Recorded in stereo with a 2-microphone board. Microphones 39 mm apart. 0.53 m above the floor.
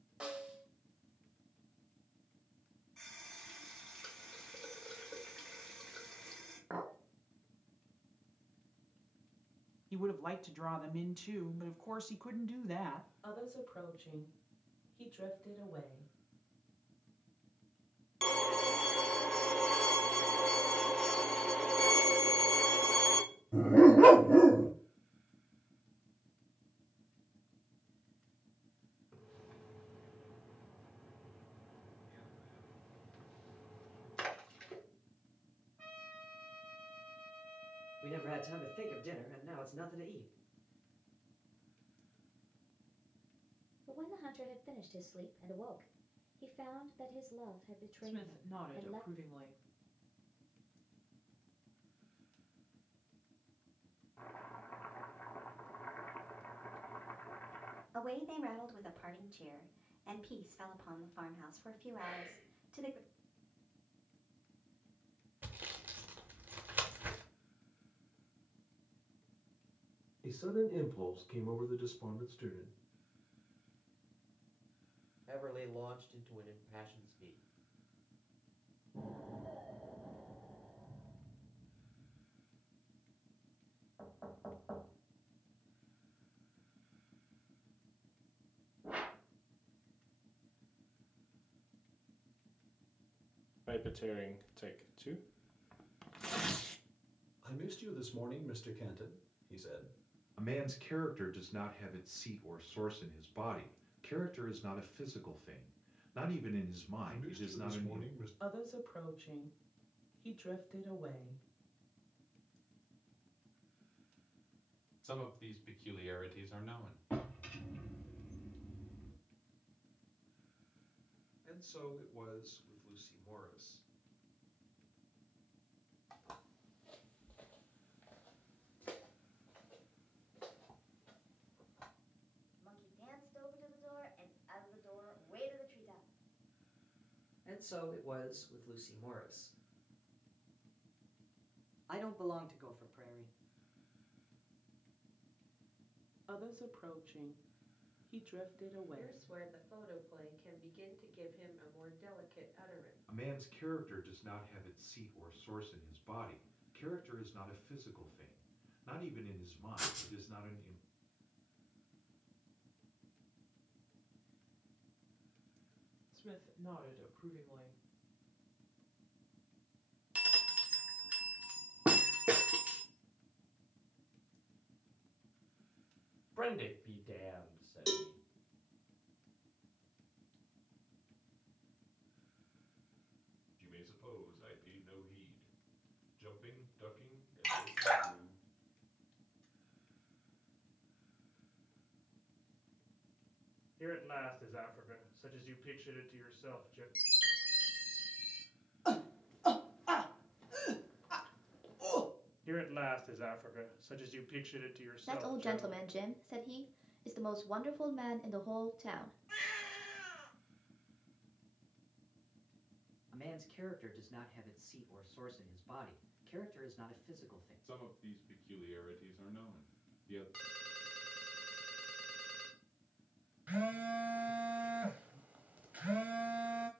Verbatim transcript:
He would have liked to draw them in too, but of course he couldn't do that. Others approaching, he drifted away. We never had time to think of dinner, and now it's nothing to eat. But when the hunter had finished his sleep and awoke, he found that his love had betrayed him. Smith nodded approvingly. Away they rattled with a parting cheer, and peace fell upon the farmhouse for a few hours, to the... A sudden impulse came over the despondent student. Everleigh launched into an impassioned speech. Puppeteering, take two. I missed you this morning, Mister Kenton, he said. A man's character does not have its seat or source in his body. Character is not a physical thing, not even in his mind. It is not an... Morning, Others approaching, he drifted away. Some of these peculiarities are known. And so it was with Lucy Morris. Monkey danced over to the door and out of the door, way to the treetop. And so it was with Lucy Morris. I don't belong to Gopher Prairie. Others approaching, he drifted away. Here's where the photoplay can begin to give him a more delicate utterance. A man's character does not have its seat or source in his body. Character is not a physical thing, not even in his mind. It is not an... Im Smith nodded approvingly. Brendick be damned, said he. You may suppose I paid no heed. Jumping, ducking, and breaking through. Here at last is Africa, such as you pictured it to yourself, Jeff. Here at last is Africa, such as you pictured it to yourself. That old gentleman, Jim, said he, is the most wonderful man in the whole town. A man's character does not have its seat or source in his body. Character is not a physical thing. Some of these peculiarities are known. The other...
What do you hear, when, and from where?
0.2 s a snare drum: 20° right (ahead or behind), 1.2 m
3.0 s a running tap: 10° left (ahead or behind), 1.6 m
6.7 s a clink: 35° right (ahead or behind), 0.9 m
9.9 s a woman speaking: centre (ahead or behind), 0.6 m
13.2 s a woman speaking: 35° left (ahead or behind), 2 m
18.2 s a violin: 10° left (ahead or behind), 0.7 m
23.5 s a dog barking: 45° left (ahead or behind), 1.7 m
29.1 s a splash: 20° left (ahead or behind), 1.3 m
35.8 s a trumpet: 40° left (ahead or behind), 2.5 m
38.0 s a man speaking: 30° left (ahead or behind), 1.7 m
43.9 s a woman speaking: 10° right (ahead or behind), 1.4 m
48.0 s a woman speaking: 10° left (ahead or behind), 0.6 m
54.2 s chopping: 50° left (ahead or behind), 0.7 m
57.9 s a woman speaking: 25° right (ahead or behind), 1.6 m
62.0 s whispering: 15° left (ahead or behind), 1.4 m
65.4 s sawing: 50° right (ahead or behind), 0.6 m
70.2 s a man speaking: 25° left (ahead or behind), 2 m
75.3 s a man speaking: 30° right (ahead or behind), 1.4 m
78.9 s an explosion: 5° left (ahead or behind), 2.0 m
84.0 s knocking: 20° left (ahead or behind), 2 m
88.8 s a whoosh: 30° right (ahead or behind), 0.9 m
93.7 s tearing paper: 15° left (ahead or behind), 0.5 m
97.4 s a man speaking: 10° left (ahead or behind), 1.4 m
100.4 s a man speaking: 5° right (ahead or behind), 1.3 m
107.0 s a man speaking: 5° left (ahead or behind), 1.7 m
108.4 s a woman speaking: 20° left (ahead or behind), 2 m
115.0 s a man speaking: 25° left (ahead or behind), 1.5 m
117.1 s a drawer: 40° left (ahead or behind), 1.8 m
121.4 s a man speaking: 35° left (ahead or behind), 1.2 m
126.1 s footsteps: 5° left (ahead or behind), 1.1 m; by 131.9 s 30° left (ahead or behind), 3 m
132.6 s a woman speaking: 40° left (ahead or behind), 2 m
137.4 s a man speaking: 40° left (ahead or behind), 1.1 m
141.9 s a man speaking: 15° right (ahead or behind), 0.7 m
146.3 s a woman speaking: 30° right (ahead or behind), 0.7 m
149.0 s a woman speaking: 20° right (ahead or behind), 1.5 m
153.1 s a man speaking: 40° left (ahead or behind), 1.7 m
159.8 s writing: 10° left (ahead or behind), 1.8 m
166.1 s a woman speaking: 10° right (ahead or behind), 1.6 m
170.2 s a bell: 35° right (ahead or behind), 0.5 m
176.4 s a man speaking: 40° left (ahead or behind), 1.8 m
177.9 s a cowbell: 10° left (ahead or behind), 1.0 m
183.6 s a man speaking: 15° left (ahead or behind), 2 m
187.4 s dripping: 15° left (ahead or behind), 1.4 m
193.8 s a man speaking: 35° left (ahead or behind), 1.2 m
196.9 s a chime: 55° right (ahead or behind), 0.9 m
198.8 s a shout: 20° left (ahead or behind), 0.7 m
202.5 s a man speaking: 15° right (ahead or behind), 0.7 m
205.1 s a woman speaking: 15° right (ahead or behind), 0.7 m
209.3 s a baby crying: 15° left (ahead or behind), 1.8 m
213.1 s a man speaking: 10° left (ahead or behind), 1.2 m
217.6 s a man speaking: 30° left (ahead or behind), 1.2 m
220.3 s a ringtone: 20° left (ahead or behind), 1.2 m
223.5 s a phone buzzing: 40° right (ahead or behind), 0.7 m